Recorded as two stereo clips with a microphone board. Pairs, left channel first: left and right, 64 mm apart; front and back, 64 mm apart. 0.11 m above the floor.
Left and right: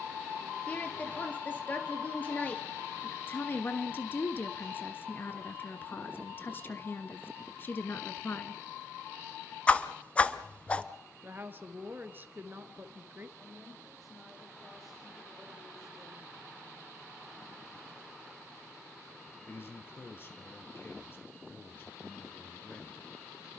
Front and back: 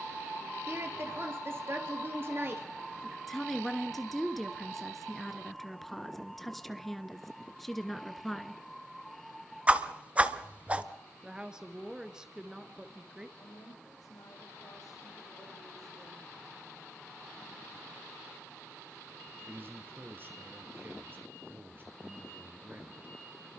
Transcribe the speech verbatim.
Hear it that haunts this dark lagoon tonight. Tell me what I am to do, dear princess, he added after a pause, and touched her hand as she did not reply. The House of Lords could not but be grateful. It is enforced by our kings that rebels cannot run away.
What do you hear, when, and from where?
0.7 s a woman speaking: 150° left, 2 m
3.3 s a woman speaking: 85° left, 1.2 m
9.7 s a whoosh: 135° left, 0.8 m
11.2 s a woman speaking: 110° right, 1.4 m
13.4 s a woman speaking: straight ahead, 9 m
19.5 s a man speaking: 135° left, 2.5 m